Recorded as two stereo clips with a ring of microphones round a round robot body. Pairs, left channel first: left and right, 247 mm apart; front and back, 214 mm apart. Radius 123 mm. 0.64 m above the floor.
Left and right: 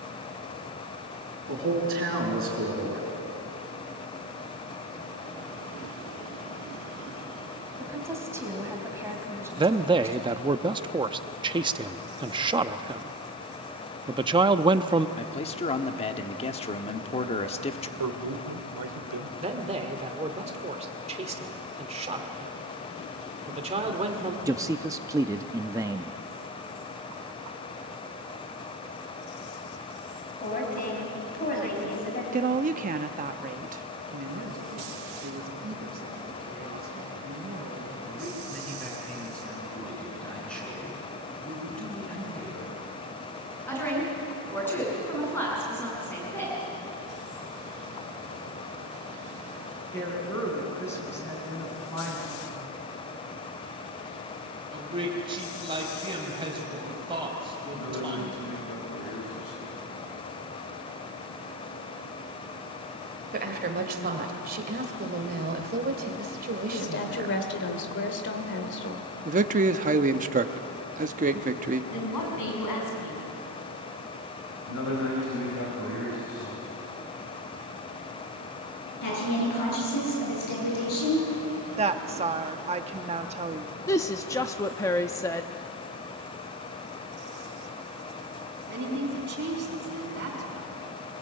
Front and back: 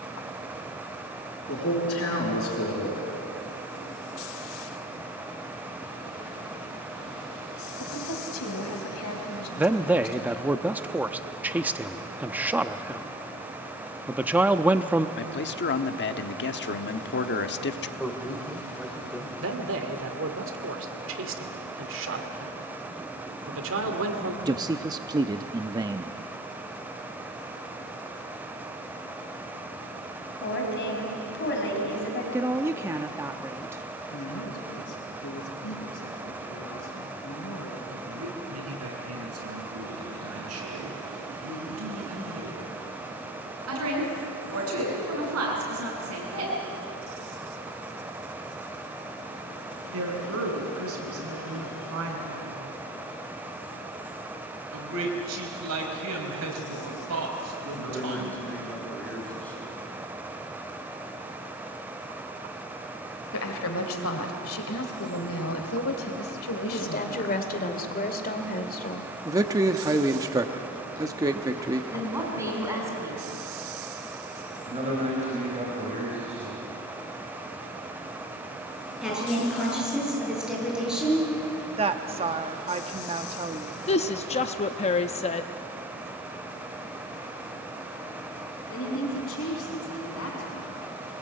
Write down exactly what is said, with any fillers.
The whole town was full of it. Then they that were best horsed chased him and shot at him. But the child went from... I placed her on the bed in the guest room and poured her a stiff drink. Then they that were best horsed chased him and shot at him. But the child went from... Josephus pleaded in vain. Poor Dave, poor Lady Elizabeth. Get all you can at that rate. A drink or two from a flask is not the same thing. There were Christmas and mine. A great chief like him has more thoughts than time. After much thought, she asked the Romeo if there were a situation. The statue rested on a square stone pedestal. Victory is highly instructive. That's great victory. Then what made you ask this? Another nineteen years. Has he any consciousness of his degradation? That, sire, I can now tell you. This is just what Perry said. Many things have changed since that time.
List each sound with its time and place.
1.5 s a man speaking: 55° right, 4.5 m
7.8 s a woman speaking: 10° right, 3.5 m
9.6 s a man speaking: 115° right, 0.6 m
15.2 s a man speaking: 25° left, 1.1 m
18.0 s a man speaking: 85° right, 1.8 m
19.4 s a man speaking: 155° right, 2 m
24.4 s a man speaking: 145° right, 0.5 m
30.4 s a woman speaking: 35° left, 5.5 m
32.3 s a woman speaking: 110° right, 0.6 m
34.1 s a man speaking: 35° right, 5 m
37.9 s a man speaking: 175° left, 6.5 m
43.7 s a woman speaking: 170° left, 7.5 m
49.9 s a woman speaking: 170° left, 5.5 m
54.7 s a man speaking: 160° right, 4.5 m
57.7 s a man speaking: 80° left, 7.5 m
63.3 s a woman speaking: 35° right, 2.5 m
66.7 s a woman speaking: 45° left, 2.5 m
69.2 s a man speaking: 115° right, 0.8 m
71.9 s a woman speaking: 105° left, 7 m
74.7 s a man speaking: 120° left, 4.5 m
79.0 s a woman speaking: 95° left, 9.5 m
81.8 s a woman speaking: 135° right, 0.9 m
83.9 s a woman speaking: 25° left, 0.6 m
88.7 s a woman speaking: 40° right, 5.5 m